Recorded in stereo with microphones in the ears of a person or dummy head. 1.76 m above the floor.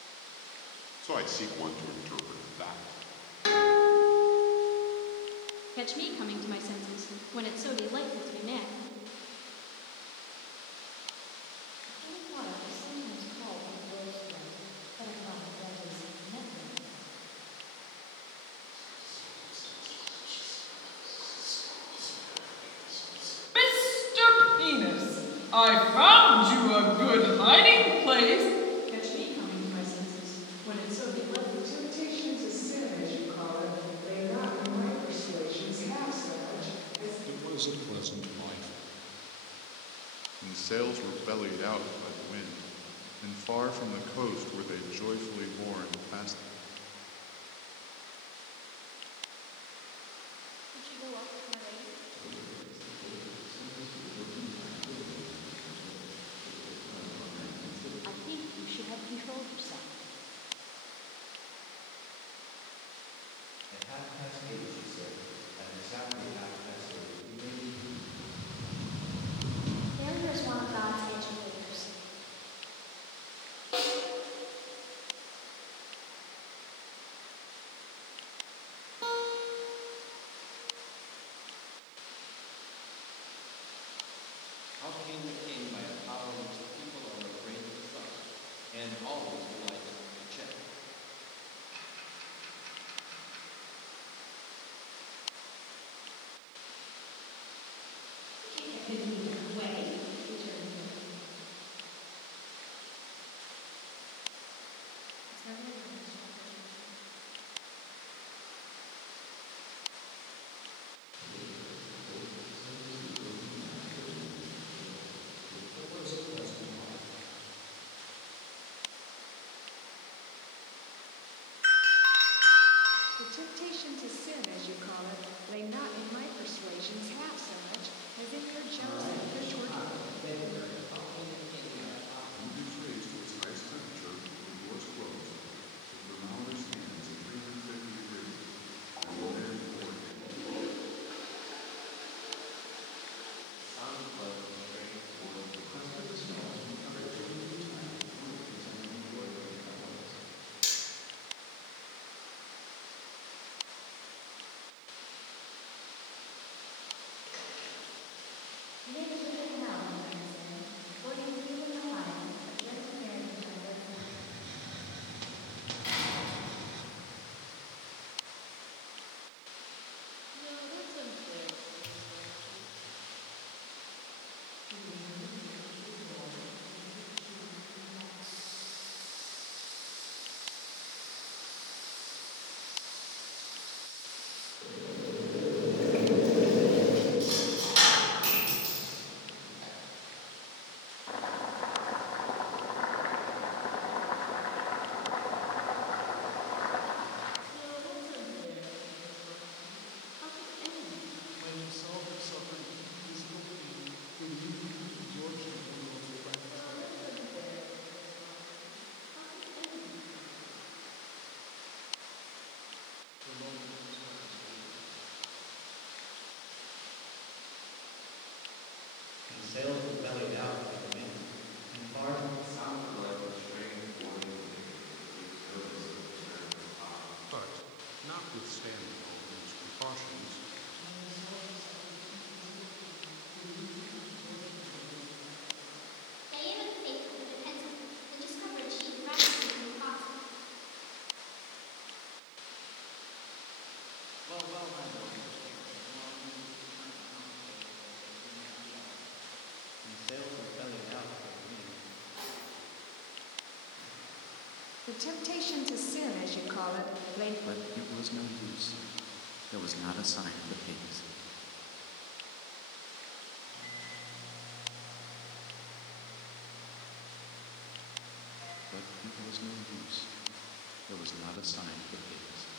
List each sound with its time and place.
1.0 s a man speaking: 45° left (ahead or behind), 0.6 m
3.5 s a guitar: 65° left (ahead or behind), 1.6 m
5.8 s a woman speaking: 55° left (ahead or behind), 0.8 m
11.9 s a woman speaking: 25° left (ahead or behind), 1.5 m
18.7 s whispering: 40° left (ahead or behind), 2.5 m
23.6 s a shout: 5° right (ahead or behind), 1.0 m
28.9 s a woman speaking: 50° left (ahead or behind), 2.5 m
31.5 s a woman speaking: 10° right (ahead or behind), 3 m
37.3 s a man speaking: 60° right (ahead or behind), 0.5 m
40.4 s a man speaking: 85° left, 0.5 m
50.7 s a woman speaking: 35° right (ahead or behind), 0.6 m
52.1 s a man speaking: 60° left (ahead or behind), 3 m
58.0 s a woman speaking: 15° left (ahead or behind), 0.8 m
63.7 s a man speaking: 40° left (ahead or behind), 2 m
67.8 s a rattle: 35° right (ahead or behind), 0.6 m
70.0 s a woman speaking: 20° right (ahead or behind), 1.2 m
73.7 s a snare drum: 25° left (ahead or behind), 2.5 m
79.0 s a guitar: 25° right (ahead or behind), 0.8 m
84.8 s a man speaking: centre (ahead or behind), 1.4 m
91.7 s ticking: 60° right (ahead or behind), 1.2 m
98.4 s a woman speaking: 30° right (ahead or behind), 2.5 m
105.3 s a woman speaking: 80° left, 1.1 m
111.2 s a man speaking: 45° right (ahead or behind), 1.6 m
115.8 s a man speaking: 45° left (ahead or behind), 1.3 m
121.6 s a doorbell: 15° right (ahead or behind), 0.6 m
123.2 s a woman speaking: 50° right (ahead or behind), 0.6 m
128.8 s a man speaking: 20° right (ahead or behind), 1.5 m
130.9 s a man speaking: 35° left (ahead or behind), 2.5 m
132.3 s a man speaking: 45° left (ahead or behind), 0.9 m
139.0 s a toilet flushing: 10° left (ahead or behind), 0.8 m
143.6 s a man speaking: 25° left (ahead or behind), 1.9 m
145.6 s a man speaking: 65° left (ahead or behind), 2.5 m
150.6 s hammering: 35° left (ahead or behind), 1.1 m
157.3 s a squeak: 50° left (ahead or behind), 2.5 m
158.8 s a woman speaking: 50° left (ahead or behind), 2.5 m
163.9 s a hiss: 55° right (ahead or behind), 0.5 m
165.8 s a door slam: 15° left (ahead or behind), 2.5 m
170.3 s a woman speaking: 50° right (ahead or behind), 0.6 m
171.8 s a pop: 45° left (ahead or behind), 0.6 m
174.7 s a woman speaking: centre (ahead or behind), 2 m
178.2 s frying: 50° right (ahead or behind), 2 m
184.6 s boiling: 50° left (ahead or behind), 1.7 m
187.2 s a dropped coin: 30° right (ahead or behind), 2.0 m
191.1 s chopping: 30° left (ahead or behind), 0.6 m
197.5 s a woman speaking: 25° left (ahead or behind), 1.5 m
201.3 s a man speaking: 65° left (ahead or behind), 1.0 m
206.4 s a woman speaking: 15° left (ahead or behind), 2.5 m
213.2 s a man speaking: 40° right (ahead or behind), 1.3 m
219.3 s a man speaking: 45° right (ahead or behind), 1.6 m
222.3 s a man speaking: 60° left (ahead or behind), 2.5 m
227.3 s a man speaking: 75° right (ahead or behind), 0.5 m
230.8 s a man speaking: 50° left (ahead or behind), 2.0 m
236.3 s a woman speaking: 65° left (ahead or behind), 1.8 m
239.1 s crumpling: 25° left (ahead or behind), 0.7 m
244.2 s a woman speaking: 10° right (ahead or behind), 1.4 m
249.8 s a man speaking: 45° left (ahead or behind), 0.7 m
251.9 s cutlery clinking: 30° right (ahead or behind), 1.9 m
254.9 s a woman speaking: 70° left (ahead or behind), 0.9 m
257.4 s a man speaking: 65° left (ahead or behind), 0.6 m
263.4 s a microwave: 40° left (ahead or behind), 2 m
268.7 s a man speaking: 45° left (ahead or behind), 0.6 m